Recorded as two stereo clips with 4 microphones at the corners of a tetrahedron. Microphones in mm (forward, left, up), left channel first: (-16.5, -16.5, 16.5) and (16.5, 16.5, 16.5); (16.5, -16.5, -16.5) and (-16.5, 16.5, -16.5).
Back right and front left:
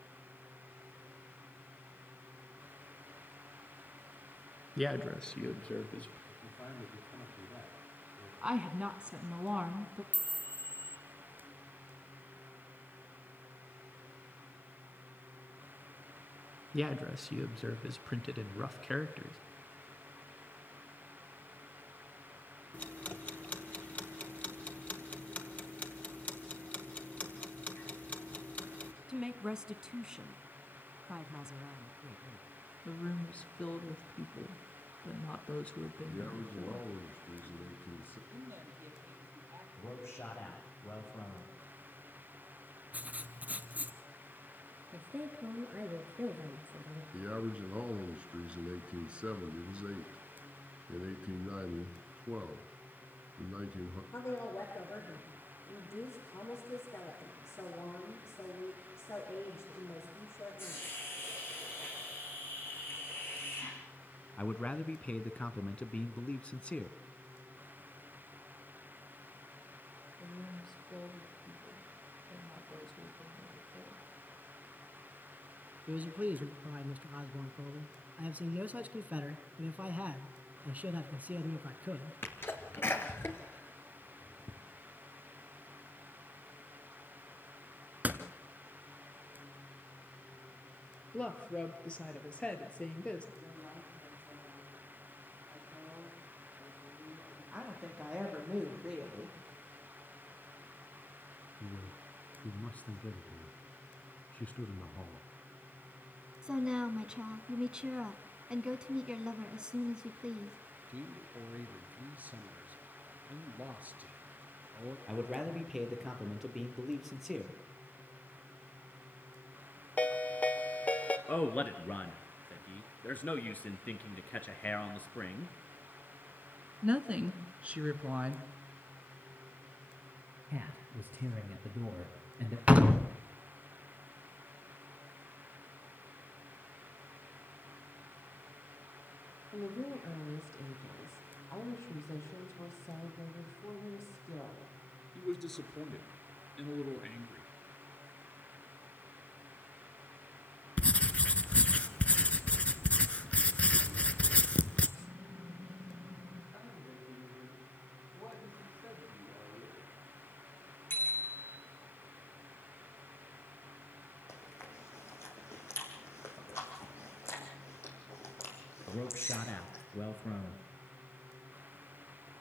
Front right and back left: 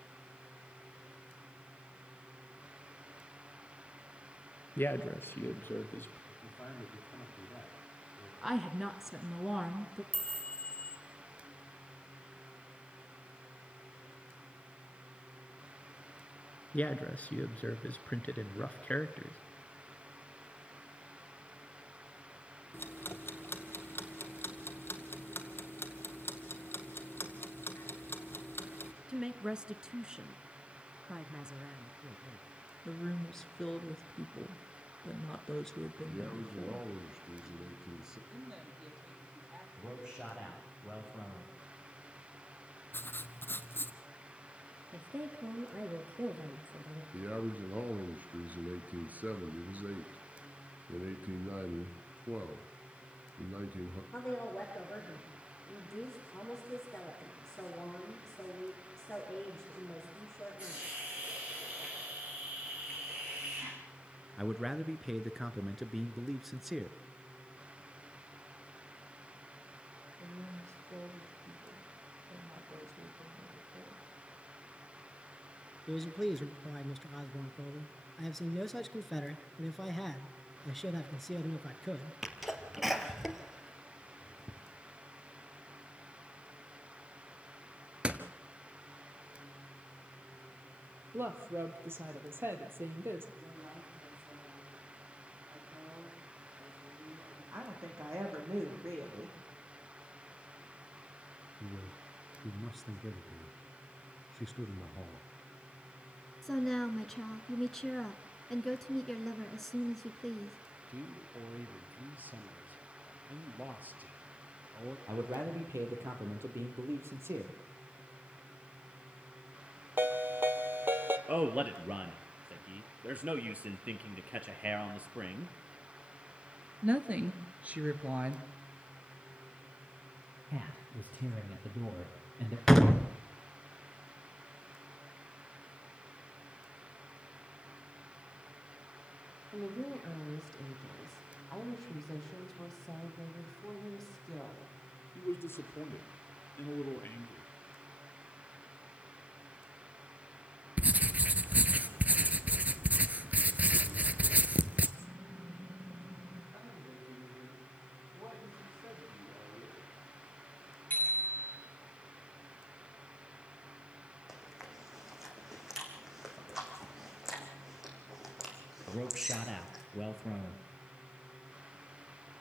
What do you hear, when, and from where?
4.8 s a man speaking: 40° right, 1.4 m; by 6.2 s 85° right, 3 m
6.3 s a man speaking: 95° right, 4.5 m
8.4 s a woman speaking: 60° left, 1.4 m
10.1 s a chime: 100° right, 1.8 m
16.7 s a man speaking: 40° right, 1.2 m
22.7 s ticking: 80° right, 1.9 m
29.1 s a woman speaking: 95° left, 1.1 m
32.9 s a woman speaking: 110° right, 1.4 m
36.1 s a man speaking: 150° right, 2.5 m
38.3 s a woman speaking: 75° left, 5 m
39.8 s a man speaking: 150° right, 8.5 m
42.9 s writing: 5° right, 0.9 m
44.9 s a woman speaking: 95° left, 2.5 m
47.1 s a man speaking: 100° left, 1.7 m
54.1 s a woman speaking: 120° right, 7 m
60.6 s a hiss: 165° right, 6 m
64.4 s a man speaking: 145° right, 1.1 m
70.2 s a woman speaking: 140° left, 5 m
75.9 s a man speaking: 40° left, 1.4 m
82.2 s a sneeze: 140° right, 3 m
88.0 s a door slam: 80° left, 1.6 m
91.1 s a woman speaking: 165° left, 3 m
93.3 s a man speaking: 165° left, 8.5 m
97.5 s a woman speaking: 115° left, 4.5 m
101.6 s a man speaking: 130° right, 1.8 m
106.4 s a woman speaking: 25° left, 1.1 m
110.9 s a man speaking: 90° left, 2.5 m
115.1 s a man speaking: 130° left, 3.5 m
120.0 s a ringtone: 170° left, 1.5 m
121.3 s a man speaking: 175° right, 2.0 m
126.8 s a woman speaking: 90° left, 1.5 m
130.5 s a man speaking: 85° left, 2.5 m
132.7 s a door slam: 35° left, 1.4 m
139.5 s a woman speaking: 125° right, 5 m
145.2 s a man speaking: 55° right, 2 m
150.8 s writing: straight behind, 0.9 m
155.0 s typing on a keyboard: 75° left, 6 m
156.5 s a man speaking: 175° left, 9 m
160.9 s a bicycle bell: 100° right, 7 m
164.3 s chewing: 140° right, 4 m
168.9 s a man speaking: 140° right, 2 m